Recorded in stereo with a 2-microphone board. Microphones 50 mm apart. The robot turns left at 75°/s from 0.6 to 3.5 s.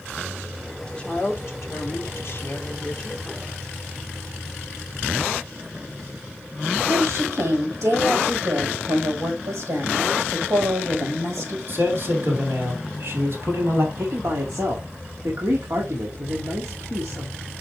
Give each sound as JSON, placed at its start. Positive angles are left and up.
{"t": 0.9, "sound": "a woman speaking", "azimuth_deg": 165, "distance_m": 2.5}
{"t": 6.9, "sound": "a woman speaking", "side_deg": -80, "distance_m": 4.5}
{"t": 11.7, "sound": "a man speaking", "side_deg": -55, "distance_m": 3.0}
{"t": 13.9, "sound": "a man speaking", "side_deg": -70, "distance_m": 1.7}